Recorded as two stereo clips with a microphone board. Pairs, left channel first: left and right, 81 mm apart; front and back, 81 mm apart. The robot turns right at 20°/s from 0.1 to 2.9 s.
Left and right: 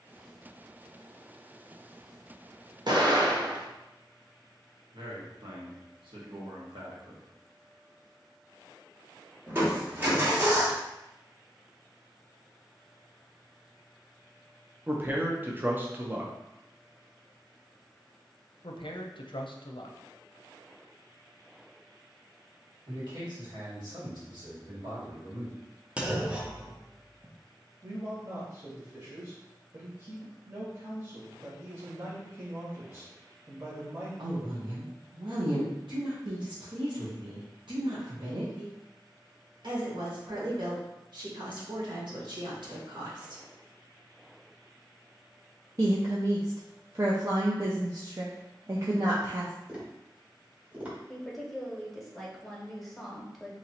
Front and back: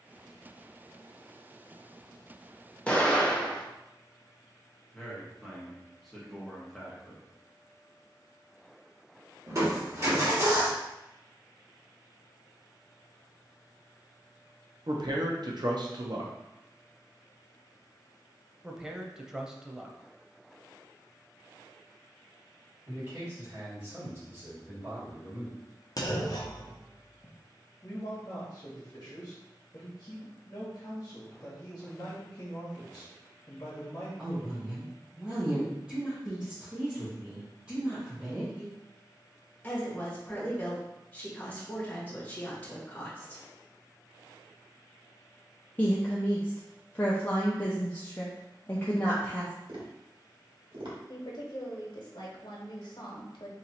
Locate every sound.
2.9 s an explosion: 75° right, 0.9 m
4.9 s a man speaking: 90° right, 1.4 m
9.5 s crushing: 140° right, 1.6 m
14.9 s a man speaking: 155° right, 0.7 m
18.6 s a man speaking: 95° left, 0.5 m
22.9 s a man speaking: 120° right, 2 m
26.0 s a clunk: 20° right, 0.6 m
27.8 s a man speaking: 45° right, 1.2 m
34.2 s a woman speaking: 105° right, 1.0 m
39.6 s a woman speaking: 70° right, 1.5 m
45.8 s a woman speaking: 60° right, 0.6 m
49.7 s tapping: 160° right, 1.4 m
51.1 s a woman speaking: 5° left, 1.0 m